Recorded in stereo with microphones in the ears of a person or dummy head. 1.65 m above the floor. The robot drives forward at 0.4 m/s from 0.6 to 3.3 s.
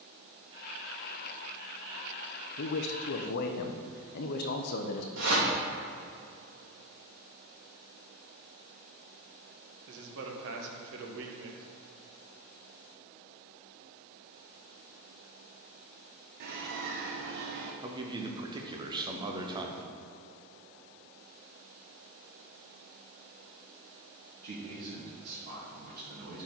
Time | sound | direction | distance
2.6 | a man speaking | 65° left (ahead or behind) | 0.7 m
5.2 | a whoosh | 75° right (ahead or behind) | 2 m
9.9 | a man speaking | 70° right (ahead or behind) | 1.2 m
16.4 | a bird | 60° right (ahead or behind) | 0.8 m
17.8 | a man speaking | 25° right (ahead or behind) | 1.0 m
24.4 | a man speaking | 50° right (ahead or behind) | 1.9 m